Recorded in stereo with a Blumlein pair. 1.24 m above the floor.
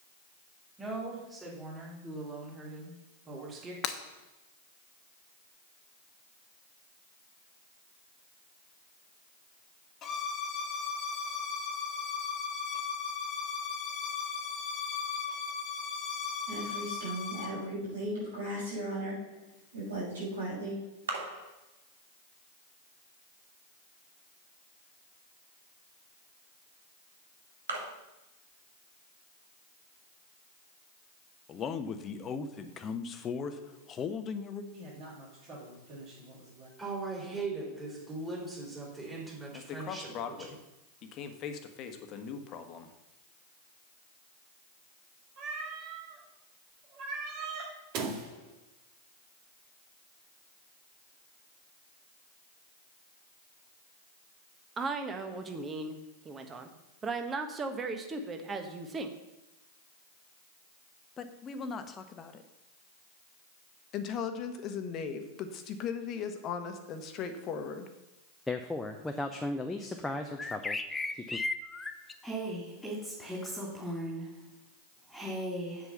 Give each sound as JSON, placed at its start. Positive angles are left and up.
{"t": 0.8, "sound": "a woman speaking", "azimuth_deg": -10, "distance_m": 4.0}
{"t": 3.8, "sound": "breaking glass", "azimuth_deg": 35, "distance_m": 1.1}
{"t": 10.0, "sound": "a violin", "azimuth_deg": 25, "distance_m": 1.4}
{"t": 16.5, "sound": "a woman speaking", "azimuth_deg": -70, "distance_m": 5.5}
{"t": 21.1, "sound": "a splash", "azimuth_deg": -60, "distance_m": 2.5}
{"t": 27.7, "sound": "a splash", "azimuth_deg": -70, "distance_m": 1.9}
{"t": 31.5, "sound": "a man speaking", "azimuth_deg": 25, "distance_m": 1.0}
{"t": 34.7, "sound": "a man speaking", "azimuth_deg": -45, "distance_m": 4.0}
{"t": 36.8, "sound": "a woman speaking", "azimuth_deg": -15, "distance_m": 4.0}
{"t": 39.5, "sound": "a man speaking", "azimuth_deg": 35, "distance_m": 1.3}
{"t": 45.4, "sound": "a cat meowing", "azimuth_deg": -40, "distance_m": 2.5}
{"t": 47.9, "sound": "a door slam", "azimuth_deg": -45, "distance_m": 2.0}
{"t": 54.8, "sound": "a woman speaking", "azimuth_deg": -20, "distance_m": 1.4}
{"t": 61.2, "sound": "a woman speaking", "azimuth_deg": 25, "distance_m": 1.1}
{"t": 63.9, "sound": "a woman speaking", "azimuth_deg": 35, "distance_m": 1.3}
{"t": 68.5, "sound": "a man speaking", "azimuth_deg": 5, "distance_m": 0.8}
{"t": 70.4, "sound": "a bird", "azimuth_deg": 10, "distance_m": 0.6}
{"t": 72.2, "sound": "a woman speaking", "azimuth_deg": 5, "distance_m": 3.0}